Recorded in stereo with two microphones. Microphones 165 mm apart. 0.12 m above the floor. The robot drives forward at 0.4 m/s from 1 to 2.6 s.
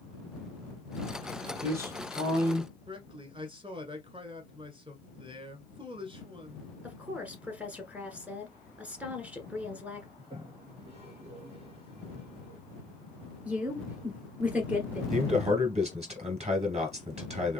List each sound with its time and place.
1.5 s a man speaking: 20° right (ahead or behind), 2.5 m; by 2.7 s 15° right (ahead or behind), 3 m
2.9 s a man speaking: 30° right (ahead or behind), 1.2 m
6.8 s a woman speaking: 10° right (ahead or behind), 1.4 m
10.2 s a toilet flushing: 40° right (ahead or behind), 2.5 m
13.4 s a woman speaking: 10° right (ahead or behind), 2.5 m
15.1 s a man speaking: 40° right (ahead or behind), 2 m